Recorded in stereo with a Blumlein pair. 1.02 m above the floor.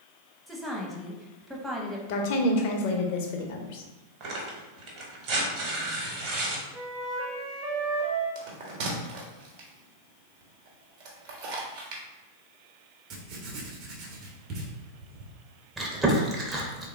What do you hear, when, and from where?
0.5 s a woman speaking: straight ahead, 0.7 m
2.1 s a woman speaking: 45° left, 0.6 m
4.2 s tearing paper: 40° right, 1.1 m
6.7 s a flute: 40° right, 1.1 m
8.3 s a bell: 50° right, 1.0 m
13.1 s writing: 35° right, 0.8 m
15.8 s chewing: 15° right, 0.7 m